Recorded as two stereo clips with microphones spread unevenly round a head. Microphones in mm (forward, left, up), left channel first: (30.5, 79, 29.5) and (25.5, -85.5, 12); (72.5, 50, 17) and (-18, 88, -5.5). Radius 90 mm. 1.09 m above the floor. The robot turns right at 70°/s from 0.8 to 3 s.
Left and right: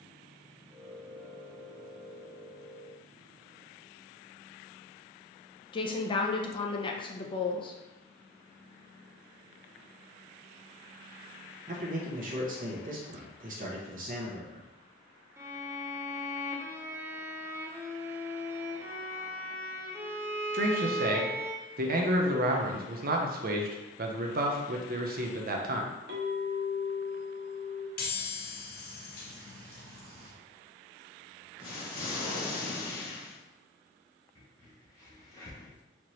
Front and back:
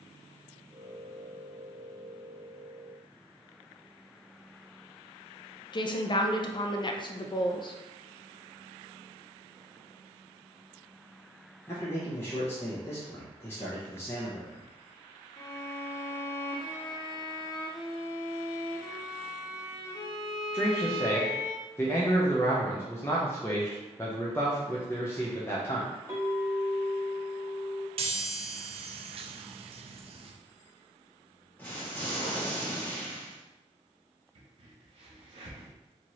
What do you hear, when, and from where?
5.7 s a woman speaking: 25° left, 0.5 m
11.7 s a man speaking: 100° right, 1.1 m
15.4 s a violin: 55° right, 0.7 m
20.5 s a man speaking: 100° right, 0.6 m
26.1 s a clink: 125° right, 0.8 m
28.0 s a chime: 130° left, 0.6 m
31.6 s an explosion: 55° left, 1.9 m
34.4 s a crack: 150° left, 1.2 m